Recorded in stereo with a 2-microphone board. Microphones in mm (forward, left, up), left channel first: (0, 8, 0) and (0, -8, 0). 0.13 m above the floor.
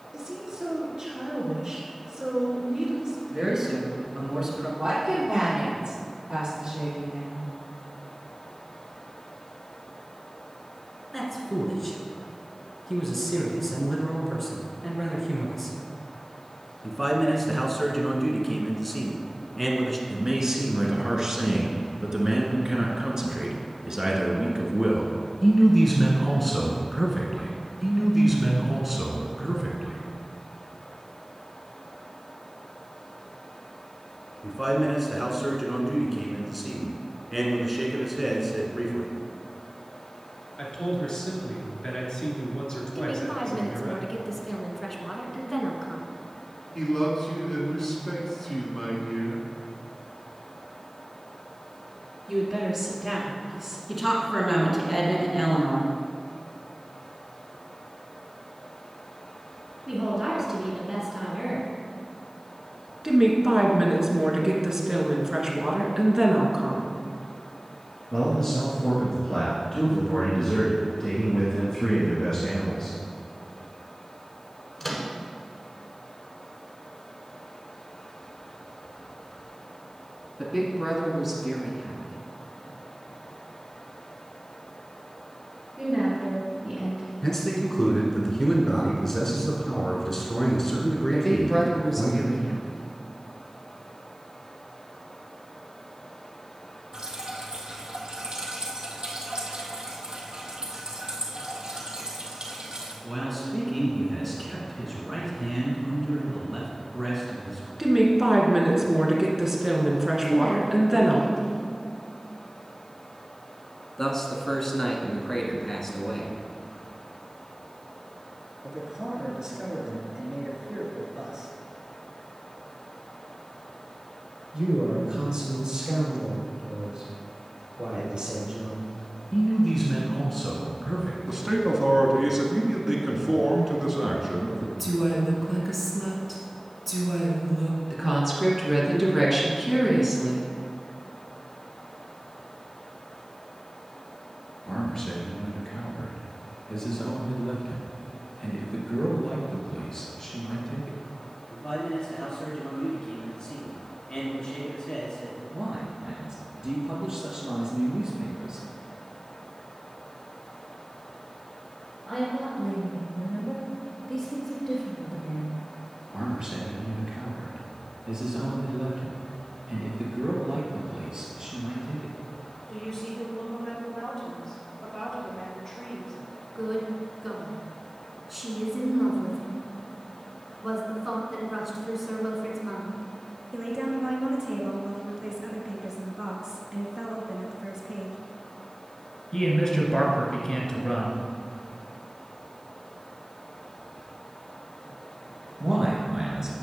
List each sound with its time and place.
0.1 s a woman speaking: 50° right (ahead or behind), 2.5 m
3.3 s a man speaking: 35° right (ahead or behind), 1.7 m
4.8 s a woman speaking: 55° right (ahead or behind), 2.5 m
11.1 s a man speaking: 10° left (ahead or behind), 1.5 m
16.8 s a man speaking: 5° left (ahead or behind), 1.1 m
20.1 s a man speaking: 45° right (ahead or behind), 1.5 m
25.4 s a man speaking: centre (ahead or behind), 1.1 m
27.8 s a man speaking: 15° right (ahead or behind), 1.5 m
34.4 s a man speaking: 5° right (ahead or behind), 1.2 m
40.6 s a man speaking: 45° left (ahead or behind), 1.7 m
43.0 s a woman speaking: 10° left (ahead or behind), 1.1 m
46.8 s a man speaking: 25° left (ahead or behind), 1.4 m
52.3 s a woman speaking: 15° right (ahead or behind), 1.3 m
53.9 s a woman speaking: 10° right (ahead or behind), 1.5 m
59.9 s a woman speaking: 35° right (ahead or behind), 1.9 m
63.0 s a woman speaking: 40° right (ahead or behind), 1.3 m
68.1 s a man speaking: 35° left (ahead or behind), 1.6 m
74.8 s a microwave: 20° left (ahead or behind), 1.3 m
80.4 s a woman speaking: 15° right (ahead or behind), 1.1 m
85.8 s a woman speaking: 50° right (ahead or behind), 2.5 m
87.2 s a man speaking: 25° left (ahead or behind), 1.2 m
91.1 s a woman speaking: centre (ahead or behind), 1.7 m
96.9 s dripping: 75° right (ahead or behind), 1.4 m
103.0 s a man speaking: centre (ahead or behind), 1.6 m
107.8 s a woman speaking: 25° right (ahead or behind), 1.4 m
110.2 s a woman speaking: 25° left (ahead or behind), 1.9 m
114.0 s a man speaking: 25° left (ahead or behind), 1.2 m
118.6 s a man speaking: 50° right (ahead or behind), 1.9 m
124.5 s a man speaking: 60° right (ahead or behind), 3 m
129.3 s a man speaking: 10° left (ahead or behind), 1.4 m
131.3 s a man speaking: 20° right (ahead or behind), 1.1 m
134.8 s a woman speaking: centre (ahead or behind), 1.3 m
137.9 s a woman speaking: 10° right (ahead or behind), 1.7 m
144.7 s a man speaking: 30° left (ahead or behind), 2 m
151.5 s a man speaking: 55° left (ahead or behind), 3 m
155.5 s a man speaking: 55° right (ahead or behind), 2.5 m
162.1 s a woman speaking: 15° left (ahead or behind), 2 m
166.1 s a man speaking: 60° right (ahead or behind), 2.5 m
172.7 s a woman speaking: 25° left (ahead or behind), 2.5 m
176.6 s a woman speaking: 5° right (ahead or behind), 1.3 m
183.5 s a woman speaking: 45° right (ahead or behind), 1.6 m
189.3 s a man speaking: 40° left (ahead or behind), 1.5 m
195.6 s a man speaking: 45° right (ahead or behind), 2 m